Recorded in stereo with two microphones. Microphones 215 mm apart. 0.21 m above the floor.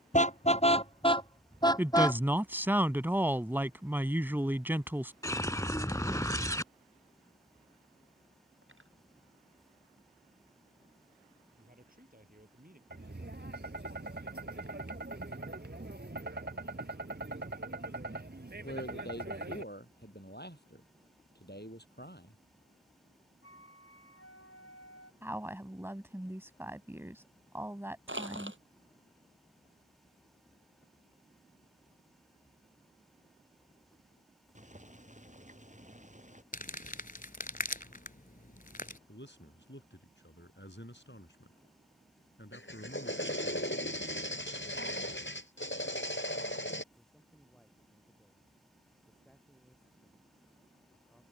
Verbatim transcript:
It does not sound at all like my usually gentle... Where the day before had been laughter, today was crying. How I have loved him these five years, all that time. The listeners looked at each other as in astonishment, and after a moment...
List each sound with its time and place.
0.1 s a car horn: 35° left (ahead or behind); by 2.2 s 15° left (ahead or behind)
1.8 s a woman speaking: 10° right (ahead or behind)
5.2 s a whoosh: 15° left (ahead or behind)
8.6 s cutlery clinking: 65° right (ahead or behind)
11.6 s a man speaking: 40° right (ahead or behind)
12.9 s tapping: 50° right (ahead or behind)
18.6 s a man speaking: 50° left (ahead or behind)
23.4 s a flute: 75° left (ahead or behind)
25.2 s a woman speaking: 10° right (ahead or behind)
28.1 s crushing: 60° right (ahead or behind)
34.5 s boiling: 35° right (ahead or behind)
36.5 s crumpling: 40° left (ahead or behind)
39.1 s a man speaking: 60° left (ahead or behind)
42.5 s a drill: 60° left (ahead or behind)
46.9 s a man speaking: 5° left (ahead or behind)